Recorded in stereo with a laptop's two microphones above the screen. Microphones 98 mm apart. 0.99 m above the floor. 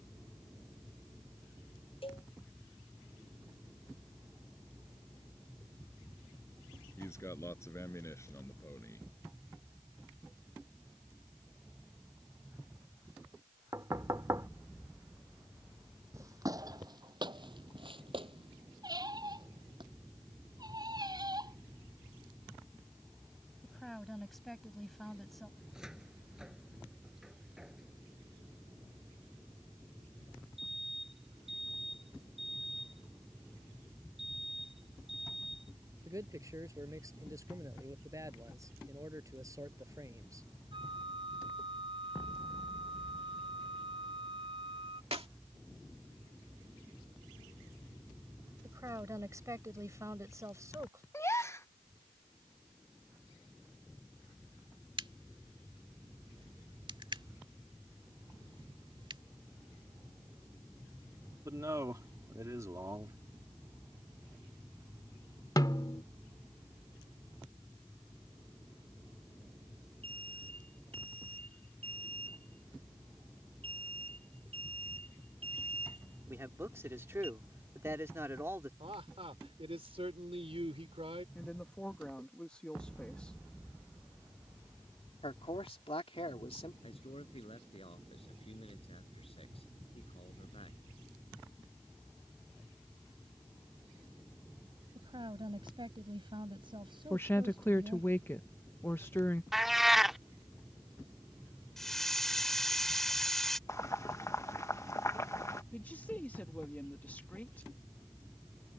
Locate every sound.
2.0 s a cowbell: 65° left (ahead or behind)
7.0 s a man speaking: 30° left (ahead or behind)
13.7 s knocking: 35° right (ahead or behind)
16.1 s footsteps: 35° right (ahead or behind); by 19.8 s 50° right (ahead or behind)
18.8 s a squeak: 45° right (ahead or behind)
23.6 s a woman speaking: centre (ahead or behind)
25.6 s a cupboard door: 5° right (ahead or behind)
30.6 s a fire alarm: 85° right
36.0 s a man speaking: 35° right (ahead or behind)
40.7 s a flute: 60° right (ahead or behind)
45.1 s a clap: 75° right (ahead or behind)
48.6 s a woman speaking: 30° right (ahead or behind)
51.1 s a gasp: 30° left (ahead or behind)
55.0 s a crack: 55° right (ahead or behind)
61.5 s a man speaking: 30° right (ahead or behind)
65.6 s a snare drum: 40° left (ahead or behind)
70.0 s an alarm: 75° right (ahead or behind)
76.3 s a man speaking: 25° right (ahead or behind)
78.8 s a man speaking: 70° right (ahead or behind)
81.3 s a woman speaking: 10° left (ahead or behind)
85.2 s a man speaking: 70° left (ahead or behind)
86.8 s a man speaking: 75° left (ahead or behind)
95.0 s a woman speaking: 55° right (ahead or behind)
97.1 s a woman speaking: 25° left (ahead or behind)
99.5 s a cat meowing: 5° right (ahead or behind)
101.8 s a hiss: 5° left (ahead or behind)
103.7 s boiling: 30° left (ahead or behind)
105.7 s a woman speaking: 15° left (ahead or behind)